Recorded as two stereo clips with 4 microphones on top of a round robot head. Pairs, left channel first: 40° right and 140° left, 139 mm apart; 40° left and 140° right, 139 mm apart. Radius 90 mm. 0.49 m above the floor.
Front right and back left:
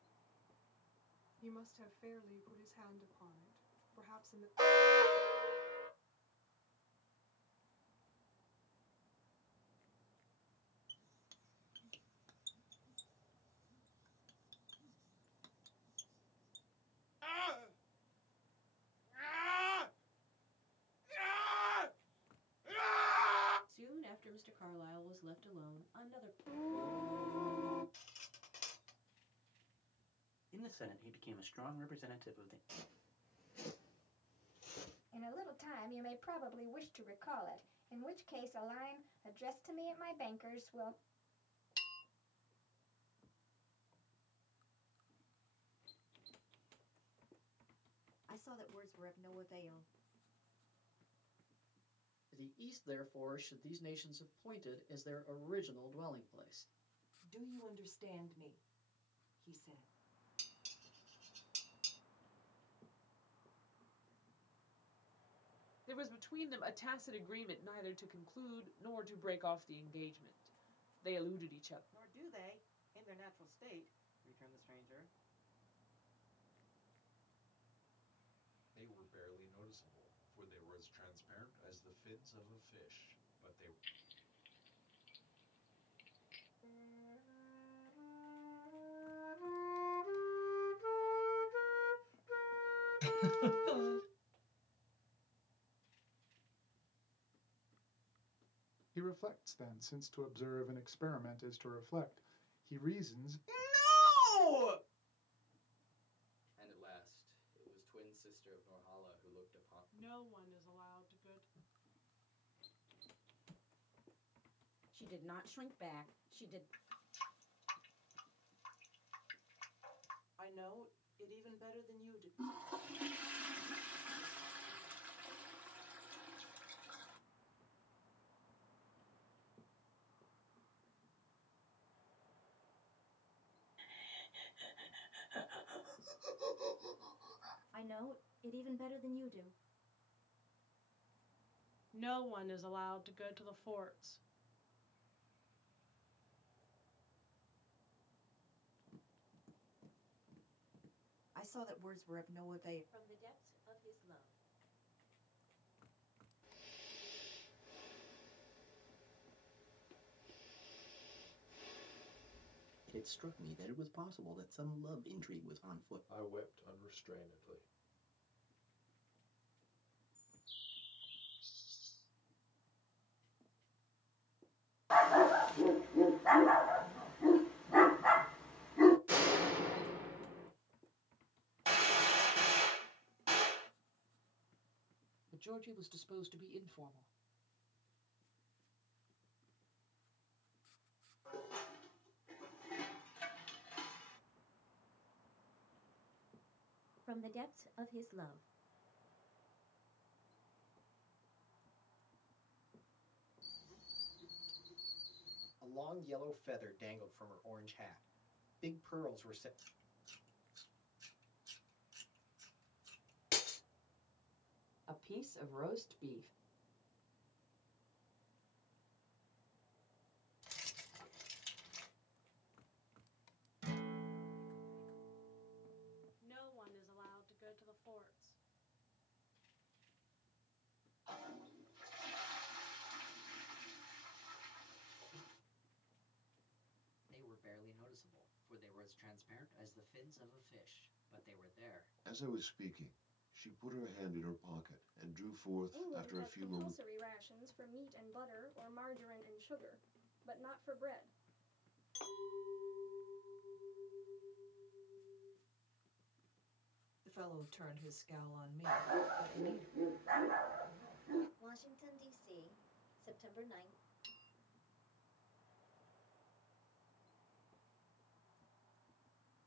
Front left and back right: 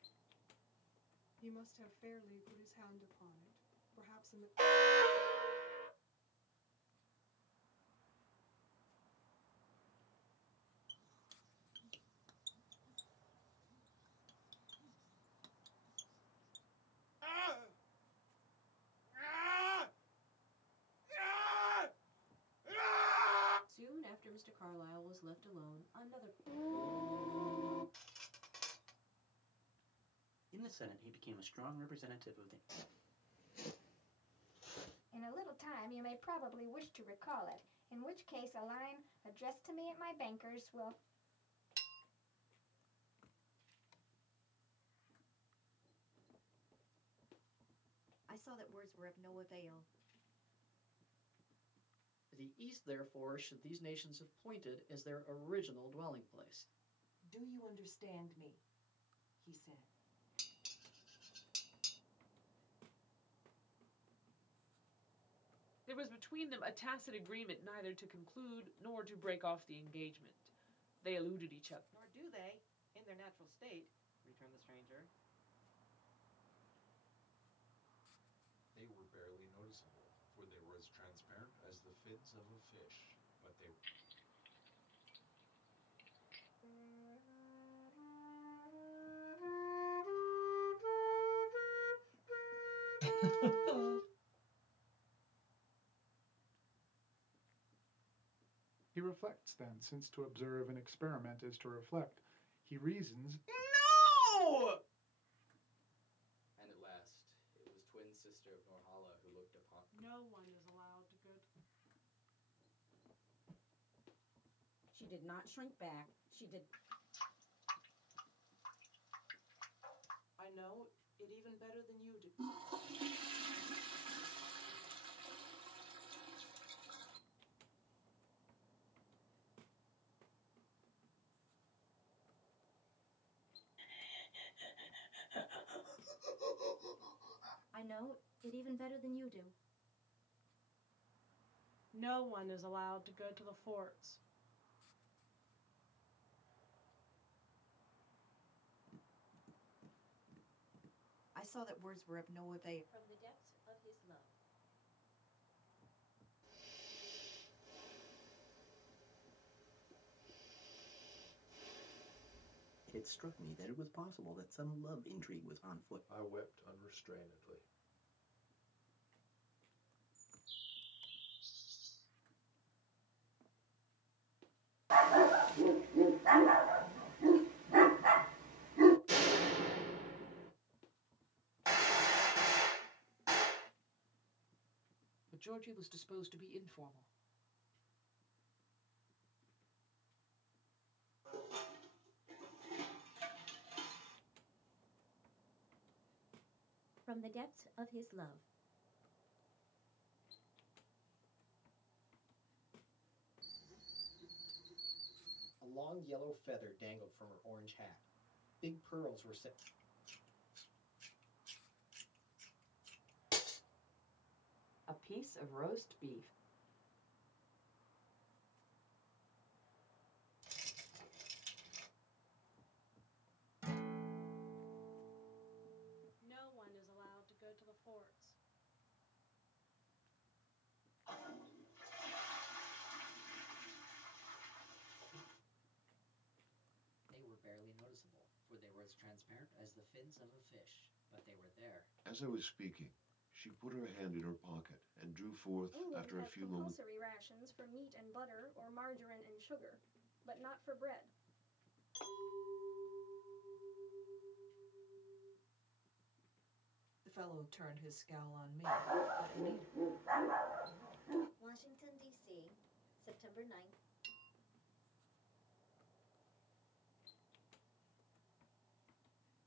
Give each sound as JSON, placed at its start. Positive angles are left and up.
{"t": 1.4, "sound": "a woman speaking", "azimuth_deg": 60, "distance_m": 1.2}
{"t": 4.6, "sound": "an alarm", "azimuth_deg": -160, "distance_m": 0.9}
{"t": 10.9, "sound": "a squeak", "azimuth_deg": -170, "distance_m": 0.5}
{"t": 17.2, "sound": "a scream", "azimuth_deg": -120, "distance_m": 0.9}
{"t": 23.7, "sound": "a woman speaking", "azimuth_deg": 160, "distance_m": 1.7}
{"t": 26.5, "sound": "singing", "azimuth_deg": 30, "distance_m": 1.2}
{"t": 27.9, "sound": "cutlery clinking", "azimuth_deg": -45, "distance_m": 0.7}
{"t": 30.5, "sound": "a man speaking", "azimuth_deg": -105, "distance_m": 0.8}
{"t": 32.7, "sound": "footsteps", "azimuth_deg": 100, "distance_m": 0.6}
{"t": 35.1, "sound": "a woman speaking", "azimuth_deg": 25, "distance_m": 1.4}
{"t": 41.8, "sound": "a bell", "azimuth_deg": -85, "distance_m": 1.0}
{"t": 48.3, "sound": "a woman speaking", "azimuth_deg": -45, "distance_m": 0.7}
{"t": 52.3, "sound": "a man speaking", "azimuth_deg": -35, "distance_m": 1.0}
{"t": 57.2, "sound": "a woman speaking", "azimuth_deg": 85, "distance_m": 1.5}
{"t": 60.4, "sound": "dishes clattering", "azimuth_deg": 135, "distance_m": 0.8}
{"t": 65.9, "sound": "a woman speaking", "azimuth_deg": -30, "distance_m": 0.7}
{"t": 71.9, "sound": "a man speaking", "azimuth_deg": 155, "distance_m": 1.2}
{"t": 78.8, "sound": "a man speaking", "azimuth_deg": 5, "distance_m": 1.4}
{"t": 83.8, "sound": "keys jangling", "azimuth_deg": -35, "distance_m": 0.6}
{"t": 86.6, "sound": "a flute", "azimuth_deg": 15, "distance_m": 1.3}
{"t": 93.0, "sound": "a giggle", "azimuth_deg": -10, "distance_m": 0.9}
{"t": 99.0, "sound": "a man speaking", "azimuth_deg": -75, "distance_m": 0.7}
{"t": 103.5, "sound": "a shout", "azimuth_deg": -30, "distance_m": 1.3}
{"t": 106.6, "sound": "a man speaking", "azimuth_deg": 80, "distance_m": 1.3}
{"t": 109.9, "sound": "a woman speaking", "azimuth_deg": -80, "distance_m": 1.2}
{"t": 111.5, "sound": "a whoosh", "azimuth_deg": -65, "distance_m": 0.7}
{"t": 114.9, "sound": "a woman speaking", "azimuth_deg": 65, "distance_m": 1.0}
{"t": 116.7, "sound": "a running tap", "azimuth_deg": -10, "distance_m": 0.9}
{"t": 120.4, "sound": "a woman speaking", "azimuth_deg": 80, "distance_m": 1.1}
{"t": 122.4, "sound": "a toilet flushing", "azimuth_deg": -145, "distance_m": 0.6}
{"t": 133.8, "sound": "laughter", "azimuth_deg": 60, "distance_m": 1.1}
{"t": 137.7, "sound": "a woman speaking", "azimuth_deg": 110, "distance_m": 1.1}
{"t": 141.9, "sound": "a woman speaking", "azimuth_deg": -125, "distance_m": 0.8}
{"t": 148.9, "sound": "tapping", "azimuth_deg": -150, "distance_m": 0.8}
{"t": 151.3, "sound": "a woman speaking", "azimuth_deg": 120, "distance_m": 0.9}
{"t": 152.9, "sound": "a woman speaking", "azimuth_deg": 80, "distance_m": 1.6}
{"t": 156.4, "sound": "breathing", "azimuth_deg": -110, "distance_m": 1.4}
{"t": 162.9, "sound": "a man speaking", "azimuth_deg": 105, "distance_m": 0.8}
{"t": 166.1, "sound": "a man speaking", "azimuth_deg": -20, "distance_m": 1.6}
{"t": 170.2, "sound": "a bird", "azimuth_deg": -120, "distance_m": 0.6}
{"t": 174.9, "sound": "a dog barking", "azimuth_deg": -120, "distance_m": 0.5}
{"t": 179.1, "sound": "a door slam", "azimuth_deg": -145, "distance_m": 1.0}
{"t": 181.7, "sound": "a gunshot", "azimuth_deg": 160, "distance_m": 1.7}
{"t": 185.3, "sound": "a woman speaking", "azimuth_deg": 120, "distance_m": 0.9}
{"t": 191.2, "sound": "dishes clattering", "azimuth_deg": -115, "distance_m": 0.8}
{"t": 197.1, "sound": "a woman speaking", "azimuth_deg": 180, "distance_m": 0.7}
{"t": 203.4, "sound": "a squeak", "azimuth_deg": -80, "distance_m": 0.6}
{"t": 205.6, "sound": "a man speaking", "azimuth_deg": 45, "distance_m": 1.4}
{"t": 209.6, "sound": "chewing", "azimuth_deg": -155, "distance_m": 1.0}
{"t": 213.3, "sound": "breaking glass", "azimuth_deg": -25, "distance_m": 0.8}
{"t": 214.9, "sound": "a woman speaking", "azimuth_deg": 110, "distance_m": 1.0}
{"t": 220.4, "sound": "keys jangling", "azimuth_deg": -120, "distance_m": 1.3}
{"t": 223.6, "sound": "a guitar", "azimuth_deg": 145, "distance_m": 0.6}
{"t": 226.2, "sound": "a woman speaking", "azimuth_deg": 15, "distance_m": 1.1}
{"t": 231.1, "sound": "a toilet flushing", "azimuth_deg": 100, "distance_m": 1.5}
{"t": 237.1, "sound": "a man speaking", "azimuth_deg": -125, "distance_m": 1.7}
{"t": 242.1, "sound": "a man speaking", "azimuth_deg": 150, "distance_m": 0.8}
{"t": 245.7, "sound": "a woman speaking", "azimuth_deg": 175, "distance_m": 0.9}
{"t": 251.9, "sound": "a clink", "azimuth_deg": -10, "distance_m": 0.9}
{"t": 257.1, "sound": "a woman speaking", "azimuth_deg": 175, "distance_m": 1.2}
{"t": 258.6, "sound": "a dog barking", "azimuth_deg": 145, "distance_m": 0.6}
{"t": 261.4, "sound": "a woman speaking", "azimuth_deg": 0, "distance_m": 1.2}
{"t": 264.0, "sound": "a bell", "azimuth_deg": -170, "distance_m": 1.1}